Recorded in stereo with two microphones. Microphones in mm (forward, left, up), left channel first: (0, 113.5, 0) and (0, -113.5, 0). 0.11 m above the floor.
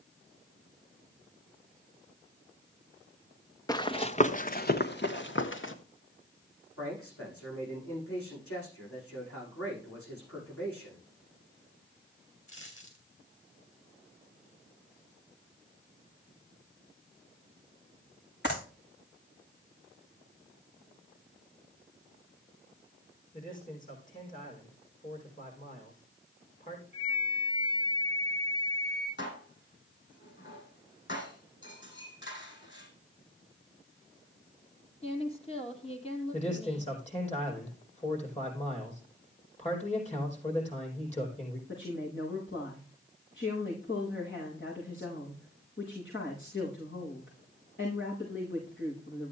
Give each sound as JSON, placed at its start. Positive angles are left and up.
{"t": 3.7, "sound": "running footsteps", "side_deg": 15, "distance_m": 1.1}
{"t": 6.8, "sound": "a man speaking", "side_deg": 75, "distance_m": 7.5}
{"t": 12.5, "sound": "a dropped coin", "side_deg": 60, "distance_m": 4.0}
{"t": 18.4, "sound": "a clap", "side_deg": 50, "distance_m": 7.5}
{"t": 23.3, "sound": "a man speaking", "side_deg": 35, "distance_m": 6.0}
{"t": 26.9, "sound": "a flute", "side_deg": 30, "distance_m": 7.5}
{"t": 29.2, "sound": "dishes clattering", "side_deg": 50, "distance_m": 4.0}
{"t": 35.0, "sound": "a woman speaking", "side_deg": 25, "distance_m": 2.5}
{"t": 36.3, "sound": "a man speaking", "side_deg": 30, "distance_m": 4.5}
{"t": 41.7, "sound": "a woman speaking", "side_deg": 60, "distance_m": 8.0}